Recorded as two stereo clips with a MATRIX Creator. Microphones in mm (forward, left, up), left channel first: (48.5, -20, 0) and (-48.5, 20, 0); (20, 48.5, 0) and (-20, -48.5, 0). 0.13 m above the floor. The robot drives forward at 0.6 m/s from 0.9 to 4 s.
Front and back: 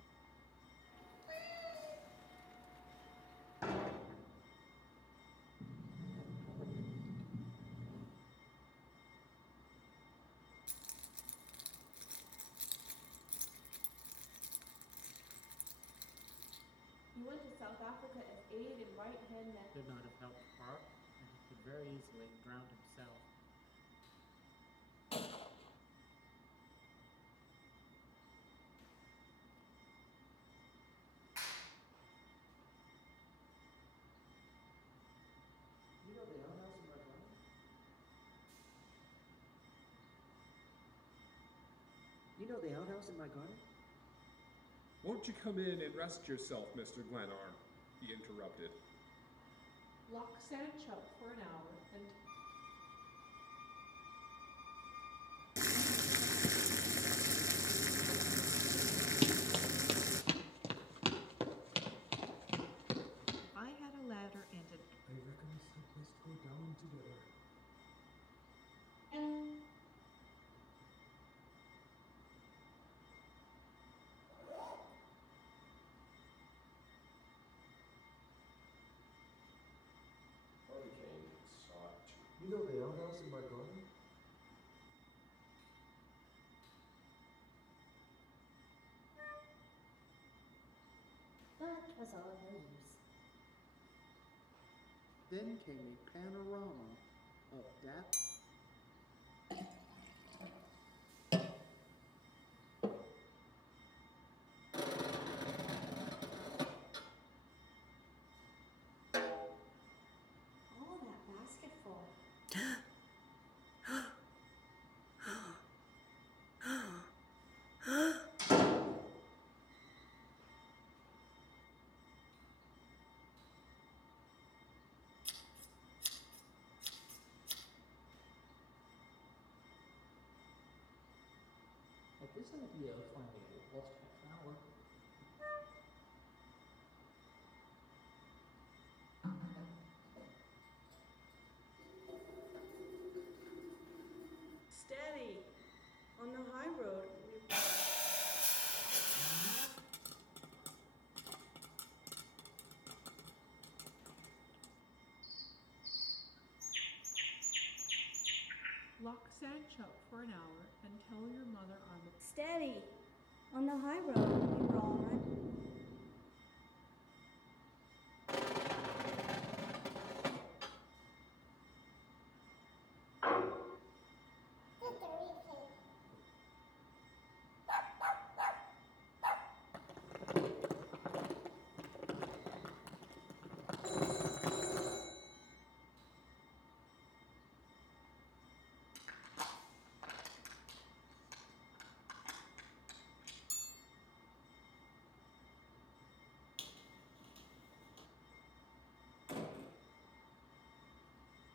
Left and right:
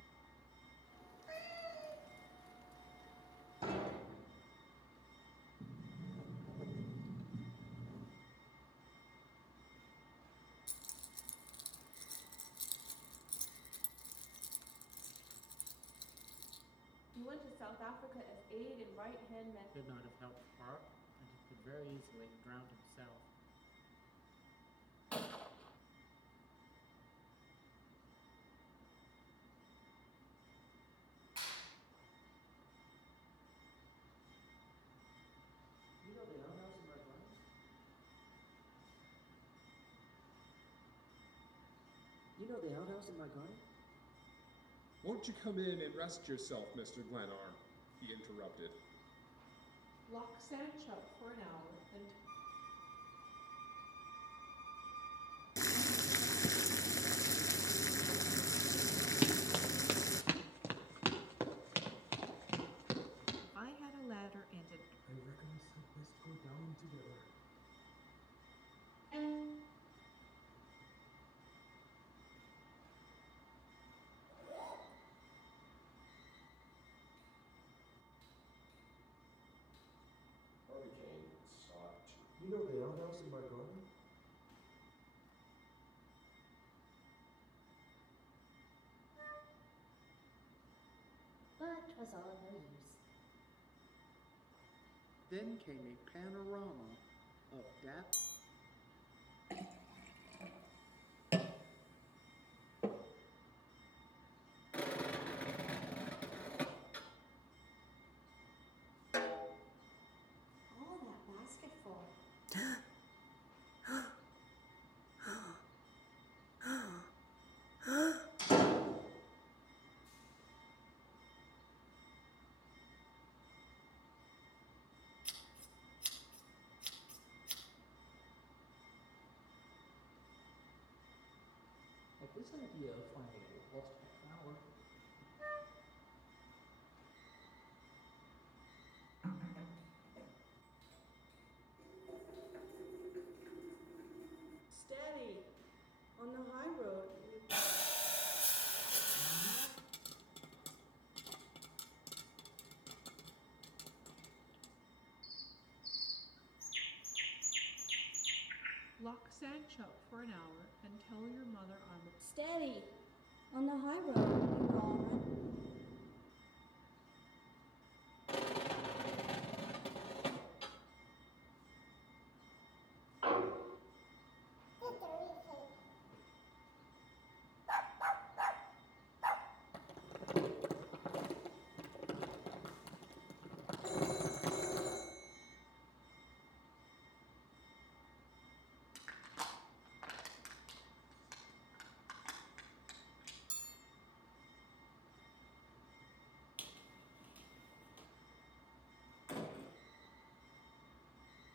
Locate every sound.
1.0 s a cat meowing: 125° left, 3.5 m; by 2.3 s 135° left, 4 m
3.6 s dishes clattering: 140° right, 5.5 m
5.6 s a sliding door: 170° right, 3.5 m
10.7 s keys jangling: 80° left, 1.1 m
17.1 s a woman speaking: 150° left, 6.5 m
19.7 s a man speaking: 160° right, 1.5 m
25.1 s a gunshot: 10° right, 0.7 m
31.4 s a clap: 145° right, 8.5 m
36.0 s a man speaking: 150° left, 8.5 m
42.4 s a man speaking: 120° right, 1.7 m
45.0 s a man speaking: 145° right, 1.4 m
50.1 s a woman speaking: 165° right, 6 m
52.2 s a violin: 130° left, 5.5 m
55.6 s boiling: 110° left, 1.0 m
59.2 s running footsteps: 175° left, 1.3 m; by 63.3 s 175° right, 4 m
63.4 s a woman speaking: 70° right, 1.1 m
65.0 s a woman speaking: 130° left, 5 m
69.1 s a violin: 150° left, 6 m
74.3 s a zipper: 150° right, 3.5 m
80.7 s a man speaking: 170° right, 10 m
82.4 s a man speaking: 150° right, 5.5 m
89.2 s a flute: 95° left, 0.9 m
91.6 s a woman speaking: 170° left, 5 m
95.3 s a woman speaking: 30° right, 1.3 m
98.1 s a chime: 75° left, 1.3 m
99.5 s a clink: 175° right, 1.6 m
104.7 s a rattle: 140° left, 2 m
109.1 s a snare drum: 120° left, 1.6 m
110.7 s a woman speaking: 175° right, 7 m
112.5 s a gasp: 60° left, 0.7 m
118.4 s a door slam: 110° left, 6.5 m
125.2 s scissors: 170° left, 3 m
132.2 s a man speaking: 115° left, 4 m
135.4 s a flute: 175° right, 0.7 m
139.2 s a running tap: 175° right, 1.4 m
144.7 s a woman speaking: 115° right, 2 m
147.5 s breathing: 80° left, 2.5 m
149.8 s a pop: 90° left, 1.0 m
155.2 s a bird: 95° left, 5 m
159.0 s a woman speaking: 40° right, 1.2 m
162.2 s a woman speaking: 135° right, 1.9 m
164.2 s an explosion: 120° left, 1.3 m
168.3 s a rattle: 95° left, 3 m
173.2 s a clunk: 90° right, 0.8 m
174.8 s a child speaking: 125° left, 4 m
177.7 s a dog barking: 170° right, 1.2 m
179.7 s crumpling: 90° left, 3 m
183.8 s a phone ringing: 115° left, 3 m
188.9 s crushing: 160° left, 4.5 m
193.5 s a chime: 170° left, 4.5 m
196.6 s a squeak: 175° left, 1.5 m
199.3 s a door slam: 130° left, 6 m